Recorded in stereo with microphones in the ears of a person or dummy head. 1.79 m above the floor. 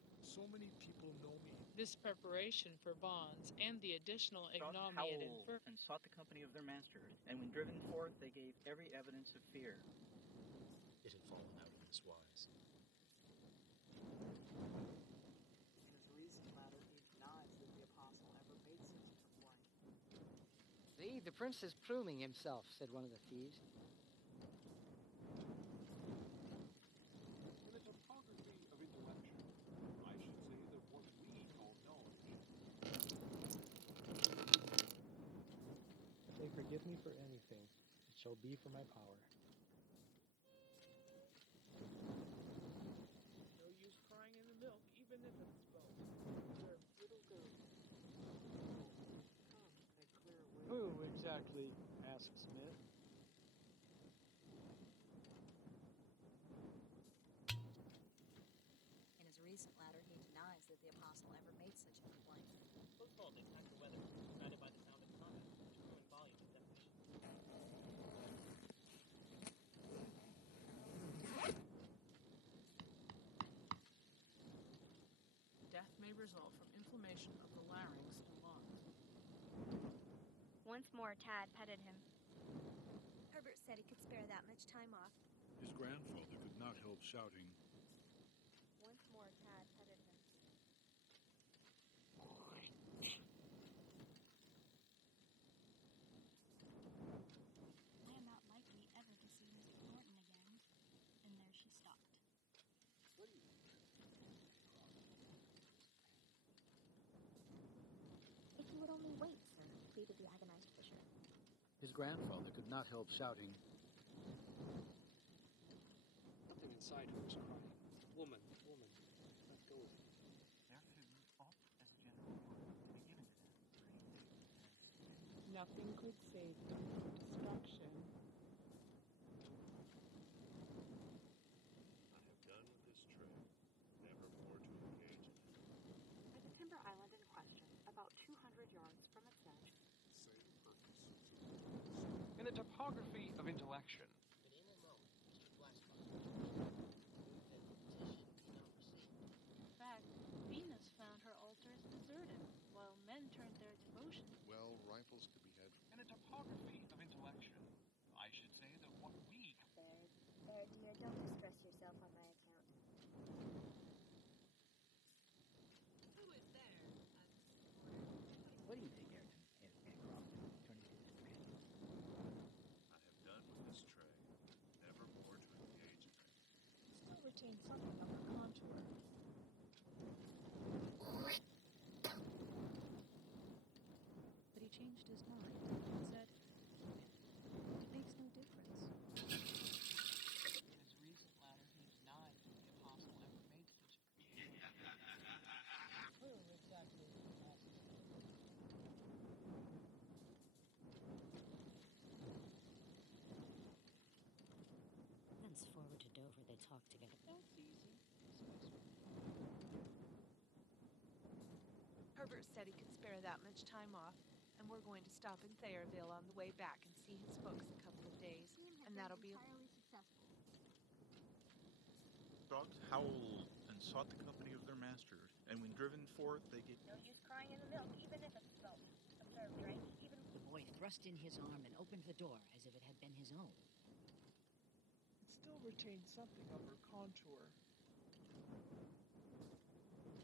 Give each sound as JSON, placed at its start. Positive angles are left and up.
{"t": 0.2, "sound": "a man speaking", "side_deg": 65}
{"t": 1.7, "sound": "a woman speaking", "side_deg": 40}
{"t": 4.6, "sound": "a man speaking", "side_deg": -15}
{"t": 11.0, "sound": "a man speaking", "side_deg": -70}
{"t": 15.8, "sound": "a woman speaking", "side_deg": 15}
{"t": 21.0, "sound": "a man speaking", "side_deg": -5}
{"t": 27.7, "sound": "a man speaking", "side_deg": -45}
{"t": 32.8, "sound": "dripping", "side_deg": -85}
{"t": 36.3, "sound": "a man speaking", "side_deg": -30}
{"t": 40.4, "sound": "a squeak", "side_deg": -30}
{"t": 43.6, "sound": "a woman speaking", "side_deg": -35}
{"t": 47.0, "sound": "a woman speaking", "side_deg": -15}
{"t": 50.7, "sound": "a man speaking", "side_deg": -20}
{"t": 57.5, "sound": "a pop", "side_deg": 5}
{"t": 59.2, "sound": "a woman speaking", "side_deg": 50}
{"t": 63.0, "sound": "a man speaking", "side_deg": 30}
{"t": 67.2, "sound": "a zipper", "side_deg": 45}
{"t": 72.8, "sound": "knocking", "side_deg": -70}
{"t": 75.7, "sound": "a woman speaking", "side_deg": 70}
{"t": 80.7, "sound": "a woman speaking", "side_deg": -5}
{"t": 83.3, "sound": "a woman speaking", "side_deg": -45}
{"t": 85.6, "sound": "a man speaking", "side_deg": 40}
{"t": 88.8, "sound": "a woman speaking", "side_deg": -15}
{"t": 92.2, "sound": "throat clearing", "side_deg": 10}
{"t": 98.1, "sound": "a woman speaking", "side_deg": -35}
{"t": 103.2, "sound": "a man speaking", "side_deg": -20}
{"t": 108.6, "sound": "a woman speaking", "side_deg": -75}
{"t": 111.8, "sound": "a man speaking", "side_deg": 20}
{"t": 116.5, "sound": "a man speaking", "side_deg": 45}
{"t": 120.7, "sound": "a man speaking", "side_deg": -10}
{"t": 125.5, "sound": "a woman speaking", "side_deg": -30}
{"t": 132.1, "sound": "a man speaking", "side_deg": -45}
{"t": 136.3, "sound": "a woman speaking", "side_deg": -10}
{"t": 140.1, "sound": "a man speaking", "side_deg": 75}
{"t": 142.4, "sound": "a man speaking", "side_deg": 5}
{"t": 144.4, "sound": "a man speaking", "side_deg": 25}
{"t": 149.6, "sound": "a woman speaking", "side_deg": -5}
{"t": 154.4, "sound": "a man speaking", "side_deg": 45}
{"t": 155.9, "sound": "a man speaking", "side_deg": 5}
{"t": 159.8, "sound": "a woman speaking", "side_deg": 20}
{"t": 166.2, "sound": "a woman speaking", "side_deg": -85}
{"t": 168.7, "sound": "a man speaking", "side_deg": 5}
{"t": 172.9, "sound": "a man speaking", "side_deg": 70}
{"t": 176.9, "sound": "a woman speaking", "side_deg": -70}
{"t": 181.0, "sound": "throat clearing", "side_deg": -25}
{"t": 184.6, "sound": "a woman speaking", "side_deg": -50}
{"t": 189.2, "sound": "a running tap", "side_deg": -55}
{"t": 190.7, "sound": "a woman speaking", "side_deg": -10}
{"t": 194.2, "sound": "laughter", "side_deg": 60}
{"t": 196.2, "sound": "a man speaking", "side_deg": -30}
{"t": 205.4, "sound": "a woman speaking", "side_deg": 30}
{"t": 207.3, "sound": "a woman speaking", "side_deg": 30}
{"t": 212.2, "sound": "a woman speaking", "side_deg": 0}
{"t": 218.4, "sound": "a woman speaking", "side_deg": -15}
{"t": 222.5, "sound": "a man speaking", "side_deg": -75}
{"t": 226.9, "sound": "a woman speaking", "side_deg": -5}
{"t": 230.3, "sound": "a man speaking", "side_deg": -45}
{"t": 235.2, "sound": "a woman speaking", "side_deg": -20}